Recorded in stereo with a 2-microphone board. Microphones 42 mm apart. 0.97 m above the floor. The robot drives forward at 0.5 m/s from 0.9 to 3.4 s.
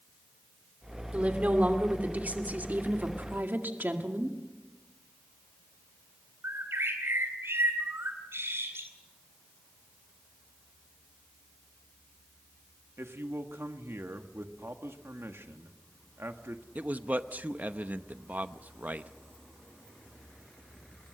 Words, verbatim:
To live no longer with the decencies even of a private gentleman? If you will come here with Papa's permission, after... It was but too evident that Bob was right.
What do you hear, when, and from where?
1.1 s a woman speaking: 35° right (ahead or behind), 3 m; by 4.4 s 50° right (ahead or behind), 2 m
6.4 s a bird: 70° right (ahead or behind), 4 m
13.0 s a man speaking: 75° right (ahead or behind), 1.7 m
16.8 s a man speaking: 40° right (ahead or behind), 0.8 m